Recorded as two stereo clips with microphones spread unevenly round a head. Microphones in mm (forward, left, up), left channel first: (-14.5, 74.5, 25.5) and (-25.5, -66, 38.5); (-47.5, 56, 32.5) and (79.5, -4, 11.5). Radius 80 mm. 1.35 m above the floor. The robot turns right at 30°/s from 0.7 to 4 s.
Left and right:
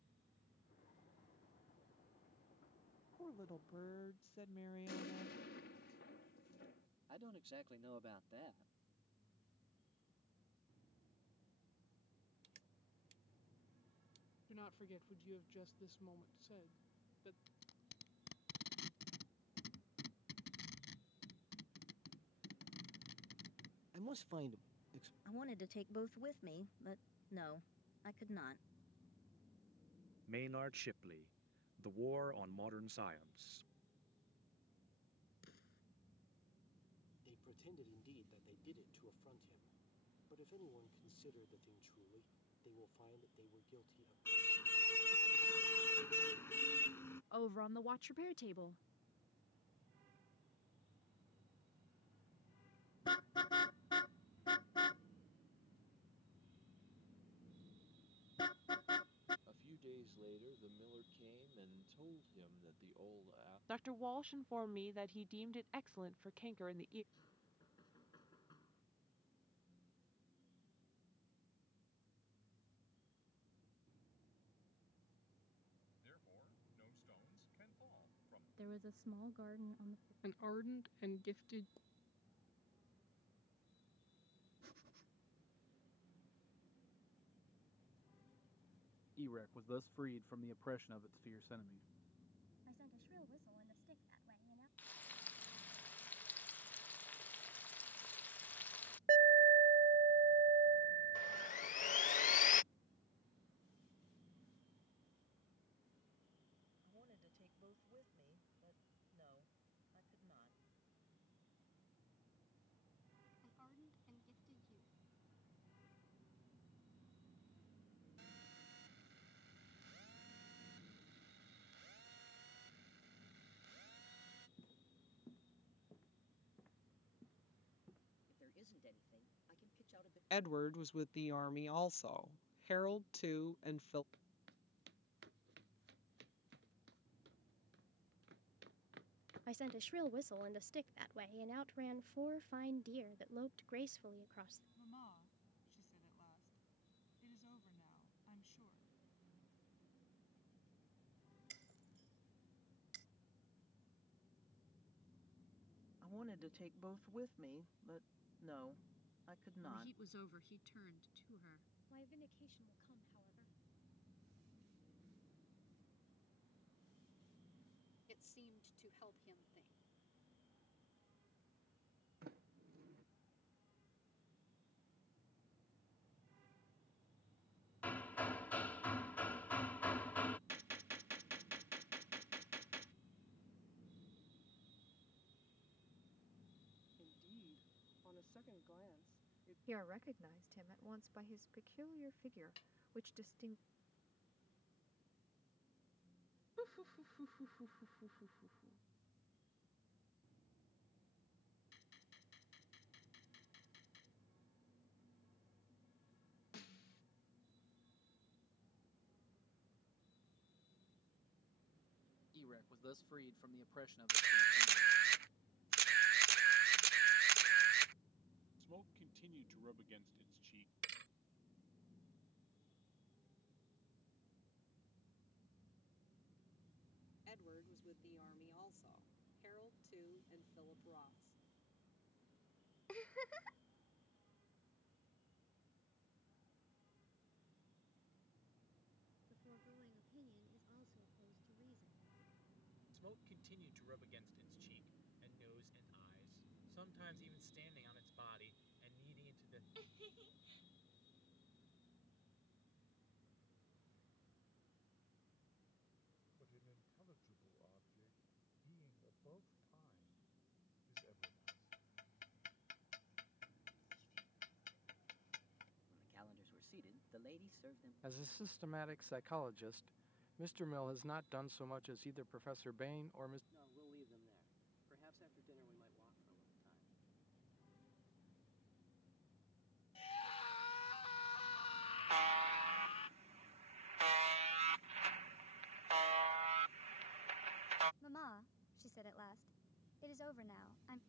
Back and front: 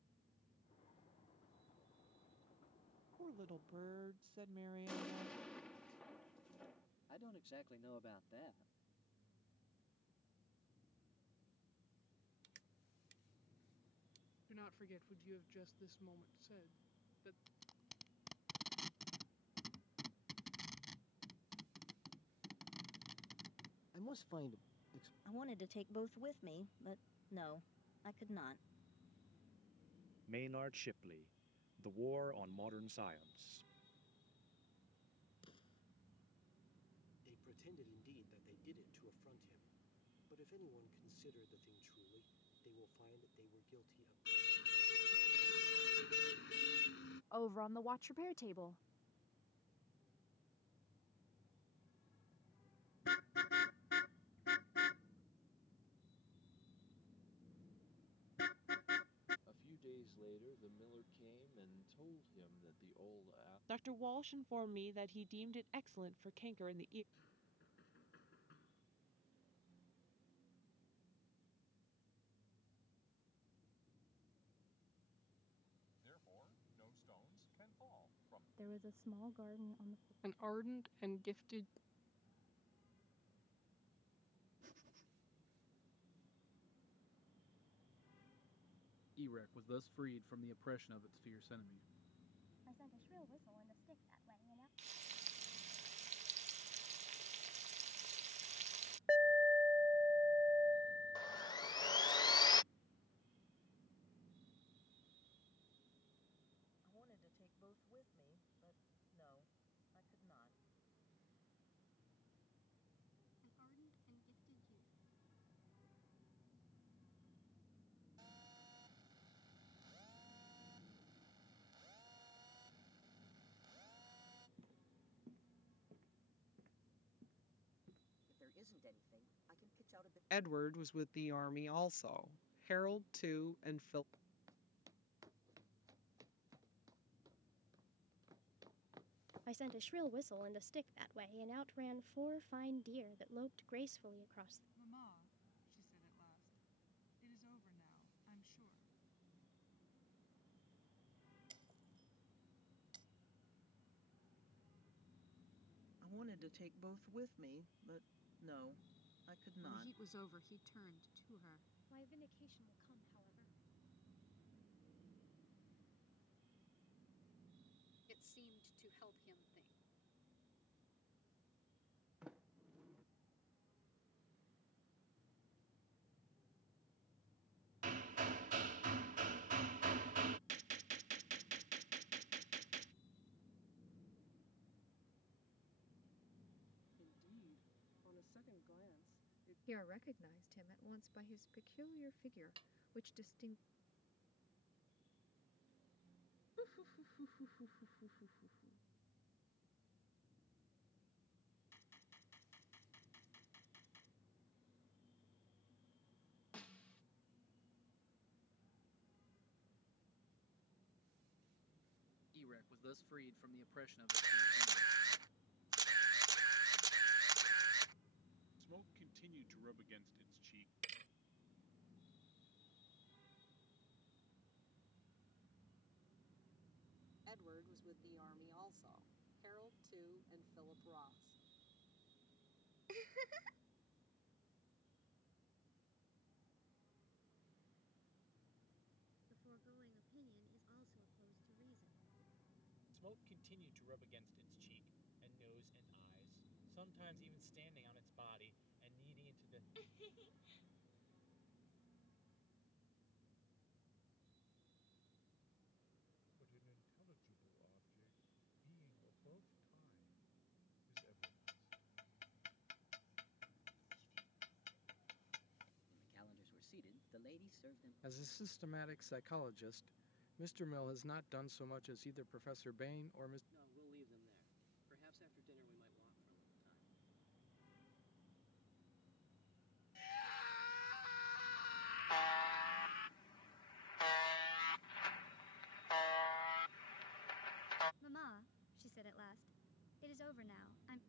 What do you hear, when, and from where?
3.2 s a woman speaking: 5° left; by 5.9 s 30° left
4.9 s an explosion: 70° left
7.1 s a man speaking: 145° right
12.4 s crushing: 50° right
14.5 s a woman speaking: 135° left
17.5 s tape being pulled: 65° left
23.9 s a man speaking: 140° right
25.2 s a woman speaking: 110° left
30.3 s a man speaking: 70° right
35.4 s an explosion: 100° left
37.2 s a man speaking: 140° left
44.2 s a car horn: 160° left
47.3 s a woman speaking: 85° left
53.0 s a car horn: 145° left
59.5 s a man speaking: 145° right
63.7 s a woman speaking: 10° right
67.1 s knocking: 150° left
73.4 s a splash: 115° right
76.0 s a man speaking: 95° left
78.6 s a woman speaking: 100° right
80.2 s a woman speaking: 70° left
81.8 s a pop: 140° left
84.6 s breathing: 65° right
89.2 s a man speaking: 160° left
92.7 s a woman speaking: 110° right
94.8 s frying: 10° left
99.1 s an alarm: 100° right
101.2 s sawing: 90° left
106.8 s a woman speaking: 130° right
113.4 s a woman speaking: 175° left
118.2 s a phone buzzing: 95° right
124.6 s footsteps: 25° left; by 128.0 s 15° right
128.3 s a man speaking: 45° left
130.3 s a woman speaking: 125° left
134.1 s footsteps: 100° right; by 140.5 s 95° right
139.5 s a woman speaking: 60° right
144.8 s a woman speaking: 130° left
151.5 s breaking glass: 90° right
156.0 s a woman speaking: 10° right
159.6 s a woman speaking: 90° left
161.9 s a woman speaking: 120° left
168.1 s a woman speaking: 130° left
172.2 s a sliding door: 105° right
177.8 s hammering: 5° left
180.5 s a gunshot: 35° right
187.0 s a woman speaking: 170° left
189.7 s a woman speaking: 170° right
192.6 s a snare drum: 30° left
196.6 s laughter: 175° left
201.7 s a gunshot: 85° left
206.5 s a snare drum: 75° left
212.3 s a man speaking: 150° left
214.1 s a camera shutter: 90° right
218.6 s a man speaking: 40° right
220.8 s a thud: 75° right
227.3 s a woman speaking: 35° left
232.9 s a giggle: straight ahead
239.3 s a woman speaking: 50° right
242.9 s a man speaking: 75° right
249.8 s a giggle: 150° right
256.4 s a man speaking: 155° left
261.0 s ticking: 120° left
265.9 s a man speaking: 170° right
268.0 s a man speaking: 175° right
273.5 s a man speaking: 20° right
279.9 s a scream: 135° left
282.1 s a buzzer: 140° right
288.0 s a woman speaking: 155° left